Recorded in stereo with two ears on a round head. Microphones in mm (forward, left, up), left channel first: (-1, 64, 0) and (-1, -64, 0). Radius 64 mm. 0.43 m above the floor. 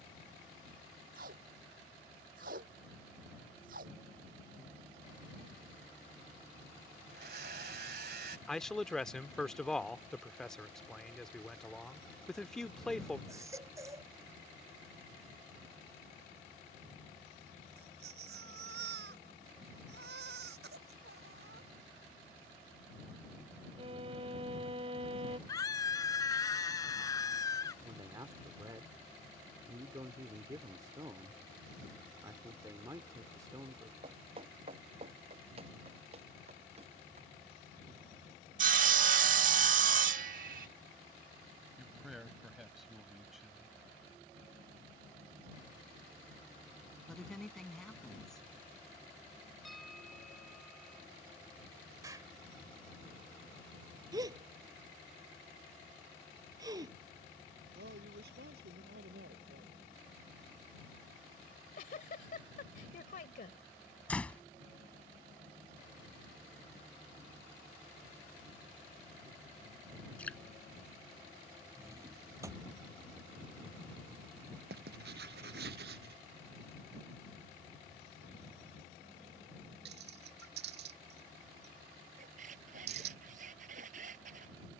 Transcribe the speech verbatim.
I shall address him first of all, the professor explained as we went along, with a few playful When they ask for bread, and you don't even give them a stone, I think they might take the stone for... Your prayer perhaps will reach him. But if anything happens... Well, your response was an automatic, huh? You're quite good.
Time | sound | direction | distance
1.1 | tape being pulled | 65° right (ahead or behind) | ?
7.1 | a blender | 70° right (ahead or behind) | ?
8.5 | a man speaking | 5° left (ahead or behind) | ?
13.3 | a baby crying | 20° right (ahead or behind) | ?
17.8 | a baby crying | 85° right | ?
23.8 | a violin | 40° right (ahead or behind) | ?
25.5 | a scream | 25° left (ahead or behind) | ?
27.8 | a man speaking | 25° right (ahead or behind) | ?
34.0 | footsteps | 40° right (ahead or behind) | ?
38.6 | sawing | 60° right (ahead or behind) | ?
41.8 | a man speaking | centre (ahead or behind) | ?
47.1 | a woman speaking | 5° left (ahead or behind) | ?
49.6 | a bell | centre (ahead or behind) | ?
52.0 | an explosion | 25° right (ahead or behind) | ?
54.1 | a gasp | 25° right (ahead or behind) | ?
57.8 | a woman speaking | 80° right | ?
61.5 | a giggle | 60° left (ahead or behind) | ?
64.1 | a door slam | 10° left (ahead or behind) | ?
70.2 | dripping | 10° left (ahead or behind) | ?
71.8 | a drawer | 20° right (ahead or behind) | ?
74.7 | writing | 80° right | ?
79.8 | keys jangling | 85° right | ?
82.2 | a squeak | 60° right (ahead or behind) | ?